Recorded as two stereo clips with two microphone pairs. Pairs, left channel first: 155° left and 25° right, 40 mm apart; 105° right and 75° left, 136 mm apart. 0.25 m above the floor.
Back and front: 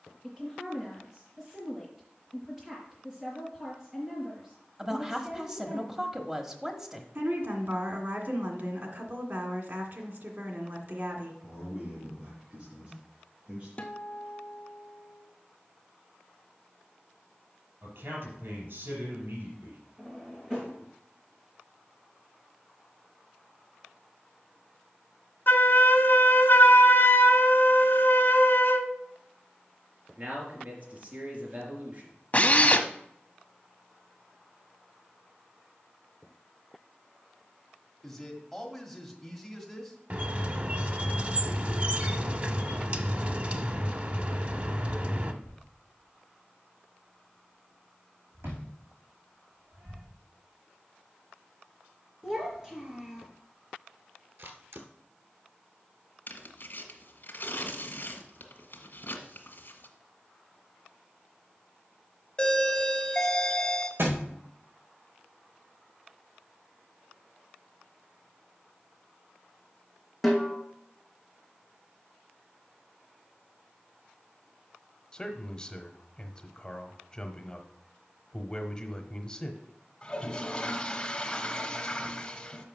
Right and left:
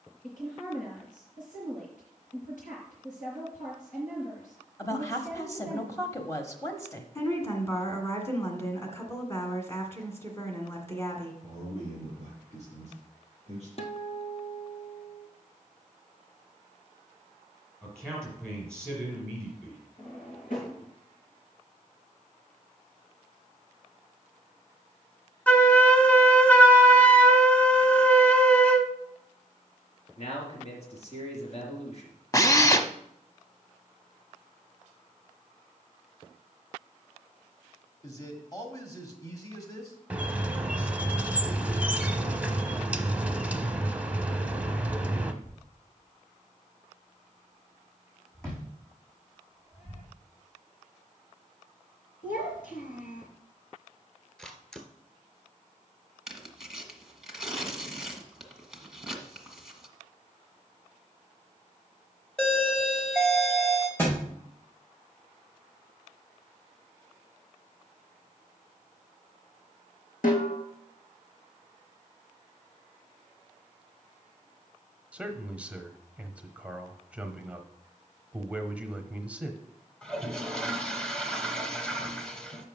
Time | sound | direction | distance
0.2 | a woman speaking | 100° right | 4.5 m
4.8 | a woman speaking | 75° right | 1.1 m
7.2 | a woman speaking | 35° right | 1.9 m
11.4 | a man speaking | 75° right | 4 m
13.8 | a guitar | 150° right | 1.1 m
17.8 | a man speaking | 20° right | 5 m
20.0 | a drawer | 95° right | 4.5 m
25.5 | a flute | 170° left | 0.7 m
30.2 | a man speaking | 70° right | 3.5 m
32.3 | a drill | 170° right | 0.6 m
38.0 | a man speaking | 125° right | 1.7 m
40.1 | a squeak | 5° left | 0.7 m
45.4 | a thud | 20° right | 5 m
52.2 | a child speaking | 95° right | 2.5 m
54.4 | a camera shutter | 15° right | 1.1 m
56.3 | tearing paper | 160° left | 1.4 m
62.4 | a doorbell | 170° left | 1.6 m
64.0 | a thud | 30° right | 4.5 m
70.2 | a snare drum | 115° right | 2.5 m
75.1 | a man speaking | 130° left | 1.0 m
80.0 | a toilet flushing | 170° left | 1.2 m